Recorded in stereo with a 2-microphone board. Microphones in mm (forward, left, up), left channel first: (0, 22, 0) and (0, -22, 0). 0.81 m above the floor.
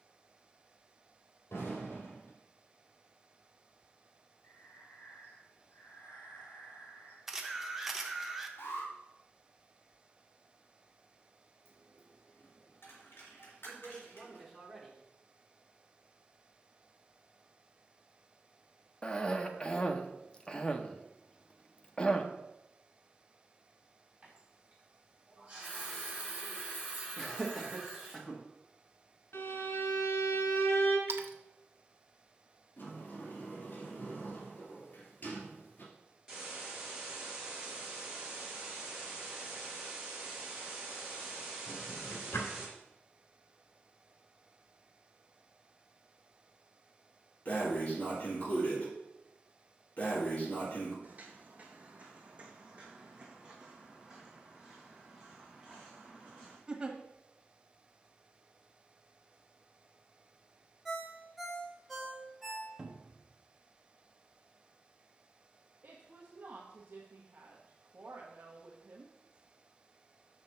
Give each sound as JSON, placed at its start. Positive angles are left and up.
{"t": 1.5, "sound": "an explosion", "side_deg": 60, "distance_m": 4.0}
{"t": 4.4, "sound": "breathing", "side_deg": 55, "distance_m": 3.0}
{"t": 7.3, "sound": "a camera shutter", "side_deg": -10, "distance_m": 0.8}
{"t": 8.6, "sound": "an alarm", "side_deg": 65, "distance_m": 2.5}
{"t": 11.7, "sound": "a dropped coin", "side_deg": 60, "distance_m": 4.0}
{"t": 13.7, "sound": "a man speaking", "side_deg": -5, "distance_m": 2.5}
{"t": 19.0, "sound": "a cough", "side_deg": 25, "distance_m": 0.8}
{"t": 24.2, "sound": "a running tap", "side_deg": -25, "distance_m": 3.5}
{"t": 27.2, "sound": "laughter", "side_deg": 5, "distance_m": 1.6}
{"t": 29.3, "sound": "a violin", "side_deg": 75, "distance_m": 1.6}
{"t": 31.1, "sound": "a splash", "side_deg": -60, "distance_m": 0.6}
{"t": 32.8, "sound": "a sliding door", "side_deg": 45, "distance_m": 2.0}
{"t": 36.3, "sound": "a hiss", "side_deg": -15, "distance_m": 4.5}
{"t": 41.7, "sound": "a drawer", "side_deg": 70, "distance_m": 1.7}
{"t": 47.5, "sound": "breathing", "side_deg": 30, "distance_m": 4.0}
{"t": 51.0, "sound": "footsteps", "side_deg": -45, "distance_m": 1.5}
{"t": 56.7, "sound": "a giggle", "side_deg": -20, "distance_m": 1.2}
{"t": 60.9, "sound": "a ringtone", "side_deg": 0, "distance_m": 2.0}
{"t": 62.8, "sound": "a cupboard door", "side_deg": -20, "distance_m": 1.0}
{"t": 65.8, "sound": "a woman speaking", "side_deg": -40, "distance_m": 1.1}